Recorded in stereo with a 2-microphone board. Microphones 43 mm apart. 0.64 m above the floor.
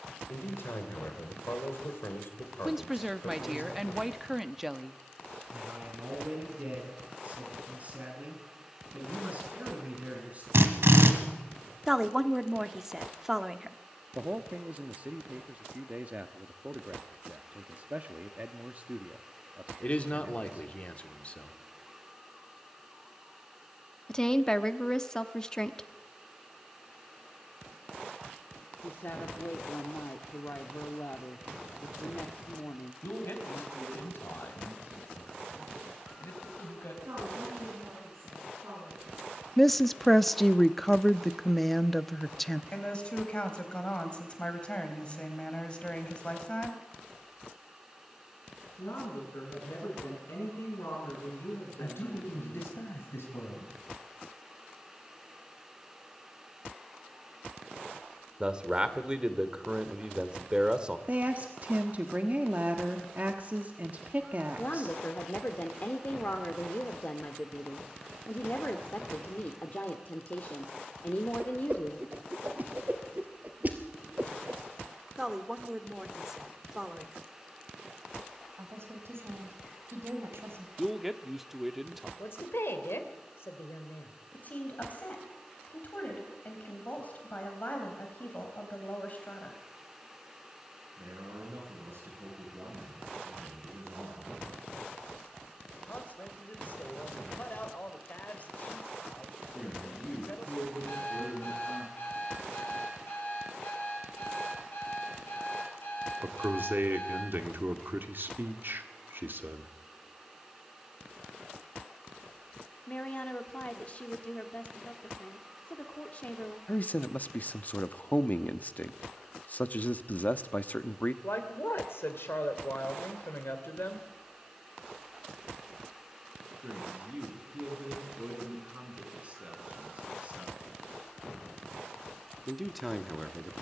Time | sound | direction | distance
0.3 | a man speaking | 60° left (ahead or behind) | 3 m
2.6 | a woman speaking | 10° right (ahead or behind) | 0.8 m
5.5 | a man speaking | 35° right (ahead or behind) | 6 m
10.5 | a drill | 70° right (ahead or behind) | 2.0 m
11.9 | a woman speaking | 10° right (ahead or behind) | 1.1 m
14.2 | a man speaking | 35° right (ahead or behind) | 0.8 m
19.8 | a man speaking | 30° left (ahead or behind) | 1.7 m
24.1 | a woman speaking | 15° left (ahead or behind) | 1.0 m
28.8 | a woman speaking | 55° left (ahead or behind) | 1.1 m
33.0 | a man speaking | 65° left (ahead or behind) | 5 m
37.0 | a woman speaking | 65° right (ahead or behind) | 8.5 m
39.6 | a woman speaking | 5° left (ahead or behind) | 0.6 m
42.7 | a woman speaking | 25° left (ahead or behind) | 3.5 m
48.8 | a woman speaking | 65° left (ahead or behind) | 9 m
51.8 | a man speaking | 65° left (ahead or behind) | 4 m
58.4 | a man speaking | 20° right (ahead or behind) | 1.6 m
61.1 | a woman speaking | 40° right (ahead or behind) | 1.4 m
64.6 | a woman speaking | 45° left (ahead or behind) | 1.4 m
71.4 | a whoosh | 40° right (ahead or behind) | 2.5 m
75.2 | a woman speaking | 10° right (ahead or behind) | 1.7 m
78.6 | a woman speaking | 70° right (ahead or behind) | 4 m
80.8 | a man speaking | 5° right (ahead or behind) | 1.0 m
82.2 | a woman speaking | 65° left (ahead or behind) | 2.5 m
84.3 | a woman speaking | 40° left (ahead or behind) | 3.5 m
91.0 | a man speaking | 70° right (ahead or behind) | 9.5 m
95.9 | a man speaking | 40° left (ahead or behind) | 2.5 m
99.5 | a man speaking | 15° right (ahead or behind) | 6 m
100.9 | an alarm clock | 45° left (ahead or behind) | 8 m
106.2 | a man speaking | 55° right (ahead or behind) | 1.7 m
112.9 | a woman speaking | 30° left (ahead or behind) | 1.9 m
116.7 | a man speaking | 40° left (ahead or behind) | 0.8 m
121.2 | a woman speaking | 60° left (ahead or behind) | 2.5 m
126.6 | a man speaking | 35° right (ahead or behind) | 5.5 m
132.5 | a man speaking | centre (ahead or behind) | 0.9 m